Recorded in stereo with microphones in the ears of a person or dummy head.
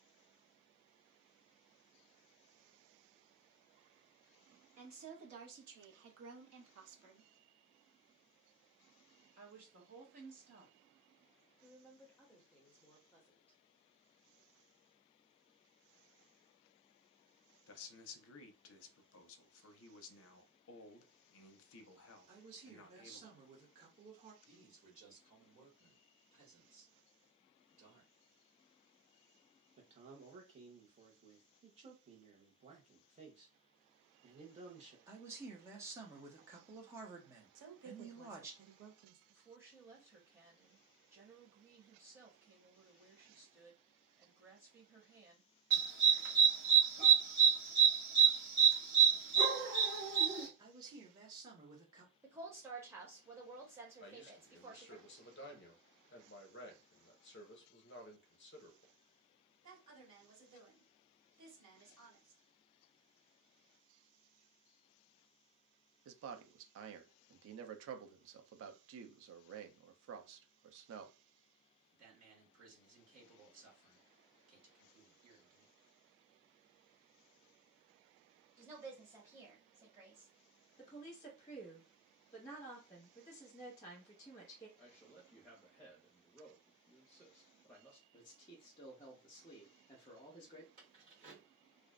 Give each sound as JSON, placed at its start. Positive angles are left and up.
{"t": 4.8, "sound": "a woman speaking", "side_deg": -40, "distance_m": 1.3}
{"t": 9.4, "sound": "a woman speaking", "side_deg": -40, "distance_m": 1.0}
{"t": 11.6, "sound": "a woman speaking", "side_deg": 10, "distance_m": 0.7}
{"t": 17.7, "sound": "a man speaking", "side_deg": 70, "distance_m": 0.5}
{"t": 22.3, "sound": "a man speaking", "side_deg": -45, "distance_m": 0.9}
{"t": 24.4, "sound": "a man speaking", "side_deg": -30, "distance_m": 1.4}
{"t": 29.8, "sound": "a man speaking", "side_deg": -35, "distance_m": 0.9}
{"t": 35.1, "sound": "a man speaking", "side_deg": -10, "distance_m": 0.5}
{"t": 37.5, "sound": "a woman speaking", "side_deg": -80, "distance_m": 1.0}
{"t": 39.3, "sound": "a woman speaking", "side_deg": -10, "distance_m": 1.0}
{"t": 45.7, "sound": "a dog barking", "side_deg": -55, "distance_m": 1.6}
{"t": 50.6, "sound": "a man speaking", "side_deg": -25, "distance_m": 0.7}
{"t": 52.2, "sound": "a woman speaking", "side_deg": -10, "distance_m": 0.8}
{"t": 54.0, "sound": "a man speaking", "side_deg": 55, "distance_m": 0.7}
{"t": 59.6, "sound": "a woman speaking", "side_deg": -65, "distance_m": 1.7}
{"t": 66.0, "sound": "a man speaking", "side_deg": -70, "distance_m": 0.6}
{"t": 71.9, "sound": "a man speaking", "side_deg": -75, "distance_m": 1.7}
{"t": 78.6, "sound": "a woman speaking", "side_deg": -15, "distance_m": 1.1}
{"t": 80.8, "sound": "a woman speaking", "side_deg": 15, "distance_m": 0.7}
{"t": 84.8, "sound": "a man speaking", "side_deg": 5, "distance_m": 0.6}
{"t": 88.1, "sound": "a man speaking", "side_deg": 20, "distance_m": 0.6}
{"t": 90.8, "sound": "keys jangling", "side_deg": -40, "distance_m": 1.4}